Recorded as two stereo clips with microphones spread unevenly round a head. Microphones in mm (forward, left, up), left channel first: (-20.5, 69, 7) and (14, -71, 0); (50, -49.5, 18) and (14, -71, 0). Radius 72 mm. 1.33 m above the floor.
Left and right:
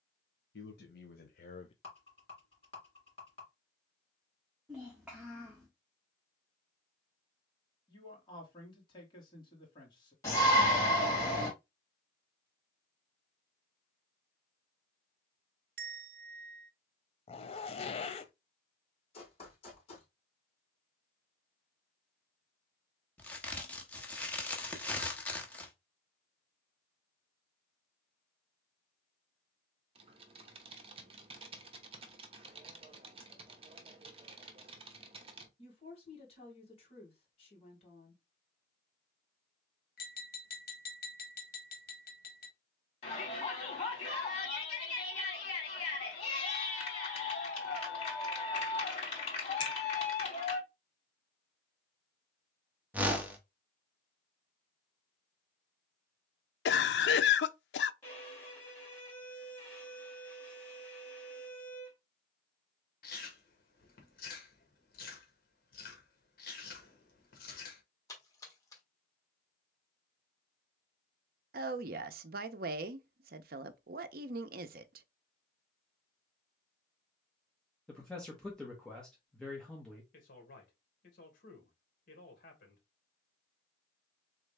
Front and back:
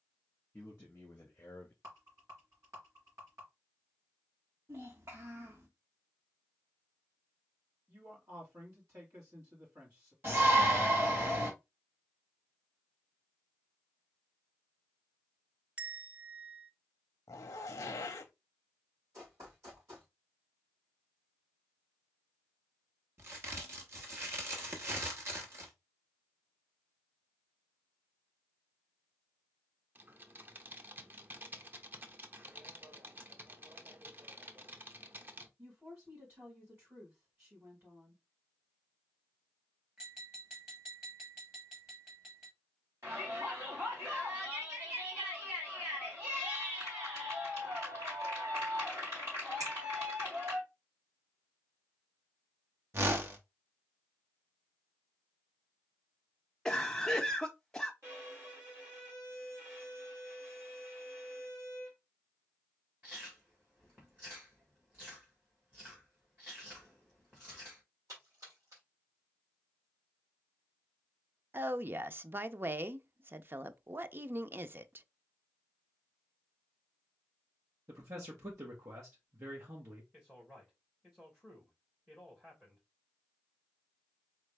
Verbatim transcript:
He looked at me with an air of... You are offering to take us into the French... You force me to tell you the truth, she went on. Oh, yes, by the way, said Philip, what evening is it? The professor put the request, very humbly. It's all right. It's all true. It all happened.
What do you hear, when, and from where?
0.5 s a man speaking: 110° left, 1.5 m; by 1.7 s 85° left, 0.5 m
1.8 s a rattle: 155° left, 3 m
4.7 s a child speaking: 160° right, 1.2 m
7.9 s a man speaking: 165° left, 2.5 m
10.2 s a shout: 175° left, 3 m
15.8 s a bell: 75° right, 0.6 m
17.3 s a zipper: 50° left, 0.5 m
19.1 s running footsteps: 150° left, 3 m
23.2 s a crack: 170° left, 0.8 m
29.9 s typing on a keyboard: 130° right, 0.9 m
35.6 s a woman speaking: 155° left, 2.5 m
40.0 s tapping: 120° left, 1.5 m
43.0 s a shout: 155° left, 3 m
49.6 s a finger snap: 160° left, 0.9 m
52.9 s a whoosh: 155° right, 0.9 m
56.6 s a cough: 115° left, 0.5 m
58.0 s a violin: 175° left, 3 m
63.0 s chewing: 130° left, 1.6 m
68.1 s a splash: 165° left, 1.5 m
71.5 s a woman speaking: 105° right, 0.5 m
77.9 s a man speaking: 170° right, 1.1 m
80.1 s a man speaking: 135° left, 2 m